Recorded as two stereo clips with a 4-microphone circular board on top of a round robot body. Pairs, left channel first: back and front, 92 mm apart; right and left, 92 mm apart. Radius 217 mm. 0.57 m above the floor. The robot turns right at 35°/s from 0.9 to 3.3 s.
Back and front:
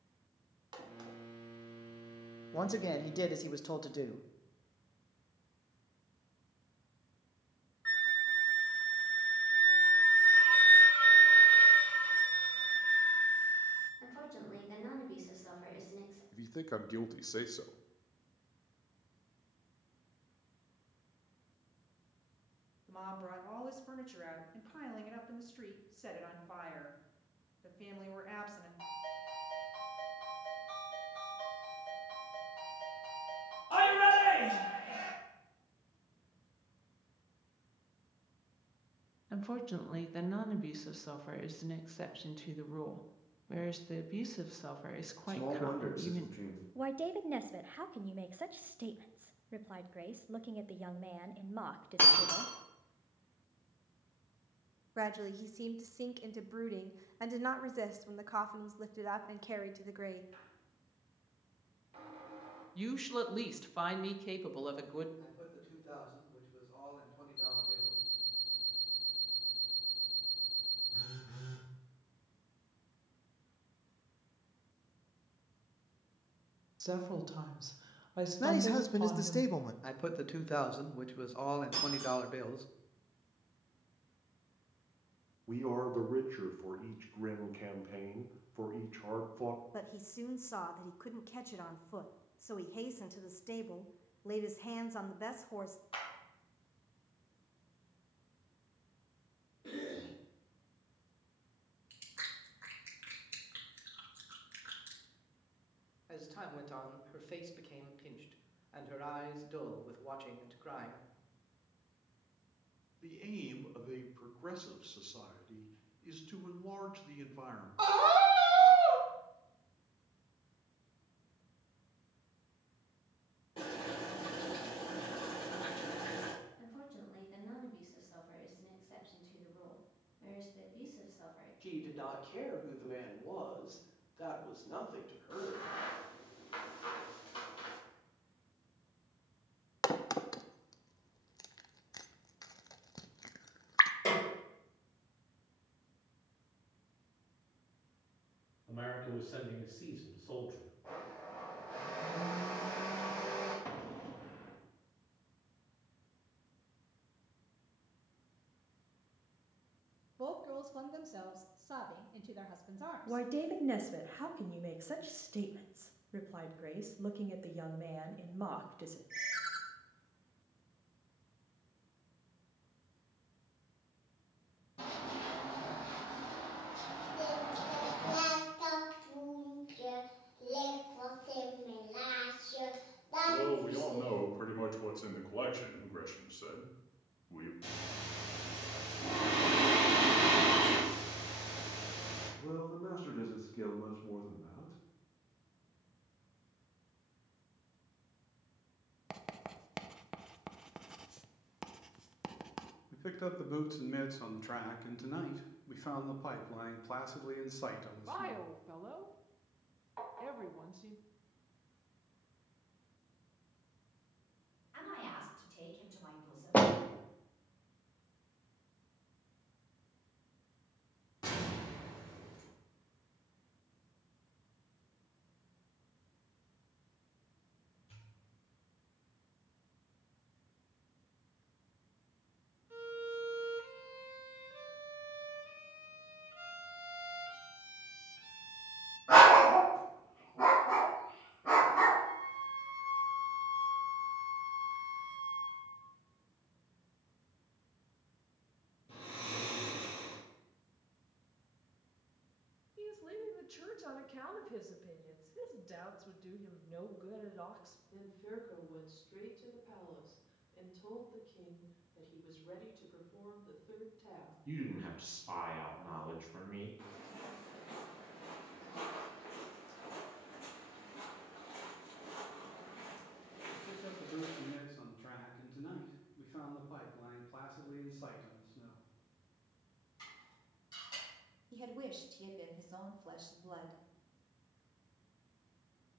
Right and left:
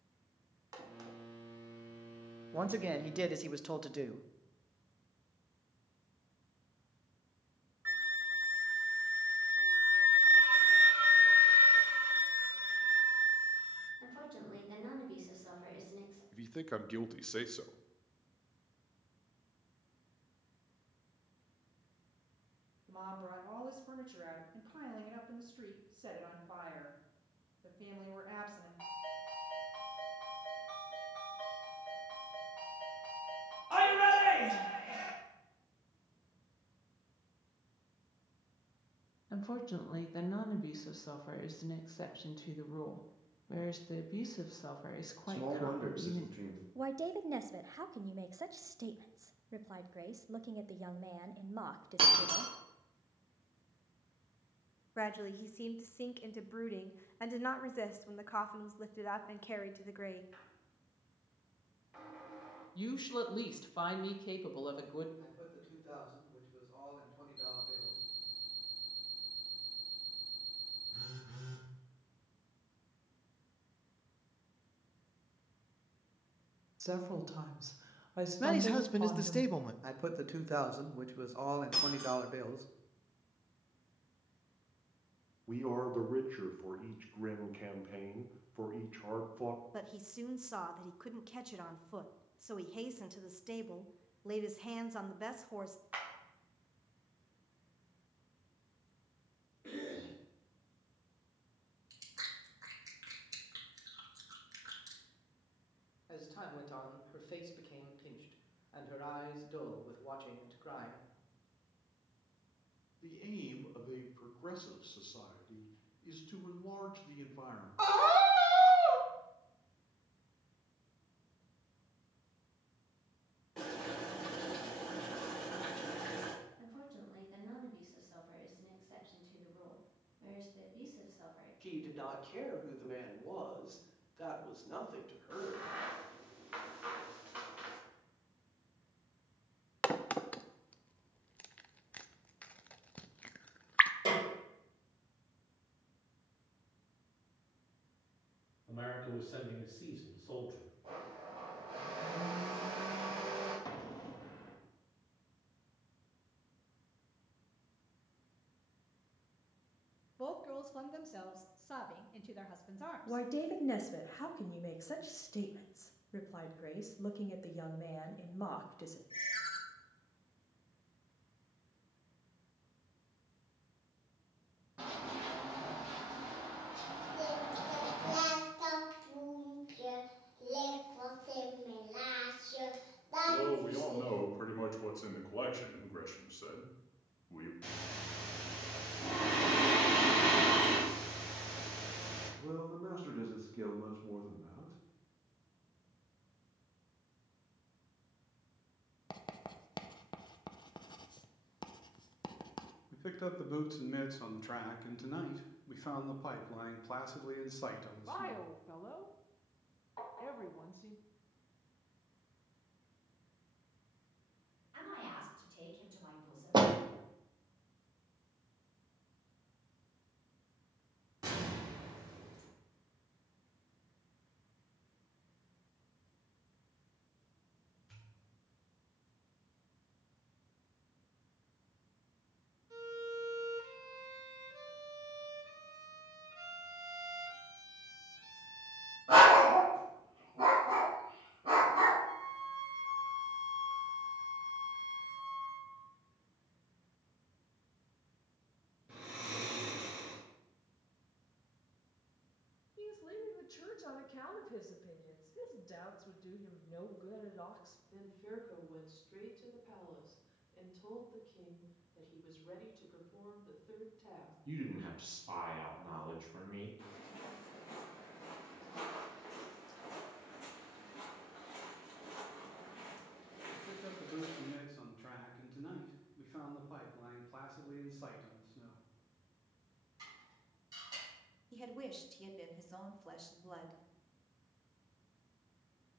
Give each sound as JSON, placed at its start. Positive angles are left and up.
{"t": 0.7, "sound": "a crack", "azimuth_deg": 40, "distance_m": 1.1}
{"t": 2.5, "sound": "a man speaking", "azimuth_deg": 145, "distance_m": 0.7}
{"t": 7.8, "sound": "a flute", "azimuth_deg": 125, "distance_m": 0.9}
{"t": 14.0, "sound": "a woman speaking", "azimuth_deg": 125, "distance_m": 2.5}
{"t": 16.3, "sound": "a man speaking", "azimuth_deg": -170, "distance_m": 0.6}
{"t": 22.9, "sound": "a woman speaking", "azimuth_deg": 95, "distance_m": 1.8}
{"t": 28.8, "sound": "a ringtone", "azimuth_deg": -165, "distance_m": 3.5}
{"t": 33.7, "sound": "a shout", "azimuth_deg": 170, "distance_m": 2.0}
{"t": 39.3, "sound": "a woman speaking", "azimuth_deg": -95, "distance_m": 0.8}
{"t": 45.3, "sound": "a man speaking", "azimuth_deg": 125, "distance_m": 1.1}
{"t": 46.8, "sound": "a woman speaking", "azimuth_deg": 60, "distance_m": 0.6}
{"t": 52.0, "sound": "breaking glass", "azimuth_deg": 110, "distance_m": 1.5}
{"t": 55.0, "sound": "a woman speaking", "azimuth_deg": -35, "distance_m": 0.6}
{"t": 60.3, "sound": "a squeak", "azimuth_deg": 10, "distance_m": 0.9}
{"t": 62.8, "sound": "a woman speaking", "azimuth_deg": -95, "distance_m": 0.9}
{"t": 65.2, "sound": "a man speaking", "azimuth_deg": 160, "distance_m": 3.5}
{"t": 67.4, "sound": "an alarm clock", "azimuth_deg": -115, "distance_m": 2.5}
{"t": 70.9, "sound": "a phone buzzing", "azimuth_deg": 150, "distance_m": 3.5}
{"t": 76.8, "sound": "a woman speaking", "azimuth_deg": 35, "distance_m": 0.9}
{"t": 78.4, "sound": "a man speaking", "azimuth_deg": -160, "distance_m": 0.6}
{"t": 79.8, "sound": "a man speaking", "azimuth_deg": 110, "distance_m": 0.8}
{"t": 81.7, "sound": "breaking glass", "azimuth_deg": -170, "distance_m": 2.0}
{"t": 85.5, "sound": "a man speaking", "azimuth_deg": 35, "distance_m": 1.3}
{"t": 89.7, "sound": "a woman speaking", "azimuth_deg": 165, "distance_m": 0.7}
{"t": 95.9, "sound": "a clap", "azimuth_deg": 165, "distance_m": 1.8}
{"t": 99.6, "sound": "a cough", "azimuth_deg": -155, "distance_m": 3.0}
{"t": 101.9, "sound": "chewing", "azimuth_deg": 55, "distance_m": 1.5}
{"t": 106.1, "sound": "a man speaking", "azimuth_deg": -95, "distance_m": 1.7}
{"t": 113.0, "sound": "a man speaking", "azimuth_deg": -80, "distance_m": 1.3}
{"t": 117.8, "sound": "a scream", "azimuth_deg": 35, "distance_m": 1.6}
{"t": 123.6, "sound": "boiling", "azimuth_deg": -175, "distance_m": 3.5}
{"t": 126.6, "sound": "a woman speaking", "azimuth_deg": 135, "distance_m": 4.0}
{"t": 131.6, "sound": "a woman speaking", "azimuth_deg": -175, "distance_m": 3.0}
{"t": 135.3, "sound": "a crack", "azimuth_deg": 165, "distance_m": 1.9}
{"t": 139.8, "sound": "a crack", "azimuth_deg": -160, "distance_m": 0.5}
{"t": 144.1, "sound": "a snare drum", "azimuth_deg": 125, "distance_m": 4.0}
{"t": 148.7, "sound": "a man speaking", "azimuth_deg": -120, "distance_m": 3.0}
{"t": 150.8, "sound": "a blender", "azimuth_deg": 105, "distance_m": 0.8}
{"t": 153.7, "sound": "an explosion", "azimuth_deg": -125, "distance_m": 1.6}
{"t": 160.2, "sound": "a woman speaking", "azimuth_deg": -10, "distance_m": 0.7}
{"t": 163.1, "sound": "a woman speaking", "azimuth_deg": -50, "distance_m": 1.0}
{"t": 169.1, "sound": "a ringtone", "azimuth_deg": -80, "distance_m": 1.1}
{"t": 174.8, "sound": "running footsteps", "azimuth_deg": 165, "distance_m": 1.6}
{"t": 177.2, "sound": "singing", "azimuth_deg": 140, "distance_m": 2.0}
{"t": 183.3, "sound": "a man speaking", "azimuth_deg": -140, "distance_m": 1.5}
{"t": 187.6, "sound": "breathing", "azimuth_deg": -165, "distance_m": 2.5}
{"t": 192.4, "sound": "a man speaking", "azimuth_deg": 135, "distance_m": 1.4}
{"t": 199.1, "sound": "writing", "azimuth_deg": -80, "distance_m": 0.6}
{"t": 202.9, "sound": "a man speaking", "azimuth_deg": -130, "distance_m": 1.0}
{"t": 208.0, "sound": "a woman speaking", "azimuth_deg": -60, "distance_m": 0.8}
{"t": 210.0, "sound": "tapping", "azimuth_deg": -85, "distance_m": 1.8}
{"t": 214.7, "sound": "a woman speaking", "azimuth_deg": 120, "distance_m": 4.0}
{"t": 216.5, "sound": "a door slam", "azimuth_deg": 110, "distance_m": 1.1}
{"t": 221.2, "sound": "an explosion", "azimuth_deg": 140, "distance_m": 3.0}
{"t": 227.9, "sound": "a pop", "azimuth_deg": -175, "distance_m": 1.5}
{"t": 232.7, "sound": "a violin", "azimuth_deg": 60, "distance_m": 1.4}
{"t": 239.1, "sound": "a dog barking", "azimuth_deg": 110, "distance_m": 3.5}
{"t": 242.0, "sound": "a flute", "azimuth_deg": -150, "distance_m": 0.7}
{"t": 248.9, "sound": "snoring", "azimuth_deg": 165, "distance_m": 2.0}
{"t": 252.8, "sound": "a woman speaking", "azimuth_deg": -85, "distance_m": 1.1}
{"t": 257.9, "sound": "a woman speaking", "azimuth_deg": -170, "distance_m": 3.5}
{"t": 264.4, "sound": "a man speaking", "azimuth_deg": 75, "distance_m": 2.0}
{"t": 266.8, "sound": "footsteps", "azimuth_deg": -105, "distance_m": 1.0}
{"t": 273.5, "sound": "a man speaking", "azimuth_deg": -175, "distance_m": 1.3}
{"t": 280.0, "sound": "dishes clattering", "azimuth_deg": 135, "distance_m": 3.5}
{"t": 281.5, "sound": "a woman speaking", "azimuth_deg": -5, "distance_m": 1.6}